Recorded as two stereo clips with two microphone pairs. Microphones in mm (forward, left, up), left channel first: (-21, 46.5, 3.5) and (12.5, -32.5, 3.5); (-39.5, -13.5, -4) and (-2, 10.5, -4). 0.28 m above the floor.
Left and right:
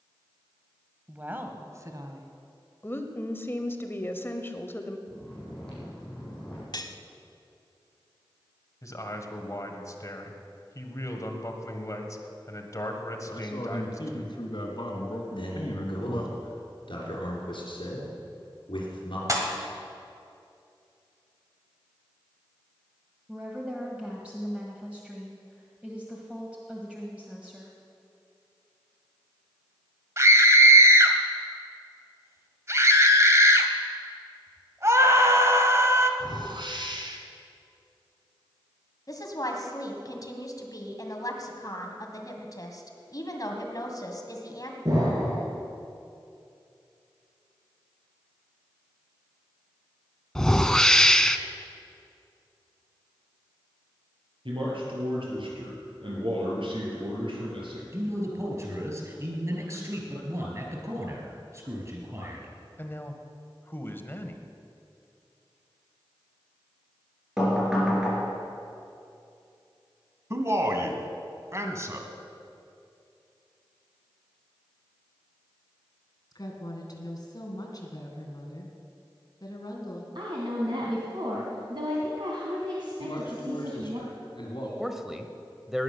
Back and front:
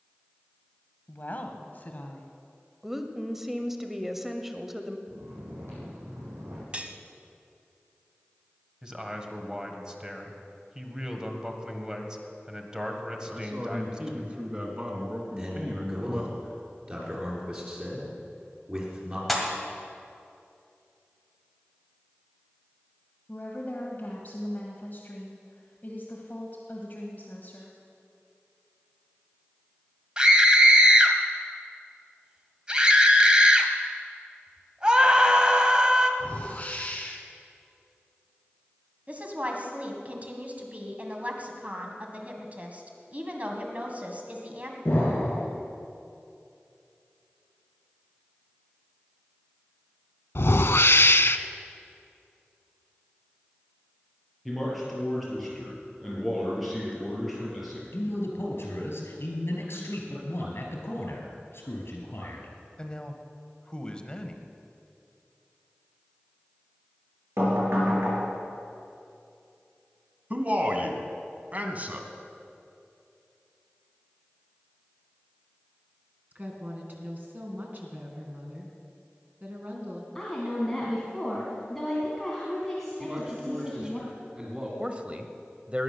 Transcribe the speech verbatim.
Well, said I. Gluten seems to be essential to the His eyes were wide and staring. He reeled on buckling legs, and a dark red I stain saw dyed you his peeking cheek. through that bottom broken Then cane on your go foot. up, Doctor Arnquist said, with my... Wherever there are gaps in the manifest dream, it is the fault of the dream sensor. This is why sleep continues to be in the lexicon of the hypnotist, even though hypnosis is the antidote. He marched towards Worcester, and Waller received orders from Essex. "Do you know the poulterers in the next street but one, at the corner?" Scrooge inquired. "And now, who is Nanny?" "Who are you? Answer." Scrap wanted to know so much about her mother that Arundel... I had known that before, though I think I hardly expected to see such a one. And Walt... Fourthly, there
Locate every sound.
1.1 s a woman speaking: 135° right, 1.5 m; by 2.3 s 100° right, 1.9 m
2.8 s a woman speaking: 110° left, 1.1 m
5.1 s snoring: 35° left, 5 m
6.7 s cutlery clinking: 90° left, 0.9 m
8.8 s a man speaking: 95° left, 1.6 m
13.2 s a man speaking: 90° left, 2.5 m
15.4 s a man speaking: 90° left, 4 m
19.3 s a pop: 65° right, 1.9 m
23.3 s a woman speaking: 135° right, 1.8 m
30.2 s a scream: 25° right, 1.4 m
36.2 s a whoosh: 90° right, 1.8 m
39.1 s a woman speaking: 80° left, 2 m
44.9 s an explosion: 115° right, 6.5 m
50.4 s a whoosh: 165° right, 0.6 m
54.5 s a man speaking: 55° right, 5 m
57.9 s a man speaking: 120° right, 4 m
62.8 s a man speaking: 160° left, 1.2 m
67.4 s knocking: 15° left, 5 m
70.3 s a man speaking: 15° right, 1.7 m
76.3 s a woman speaking: 75° left, 3 m
80.2 s a woman speaking: 65° right, 2.5 m
83.0 s a man speaking: 100° left, 3 m
84.8 s a man speaking: 15° left, 1.0 m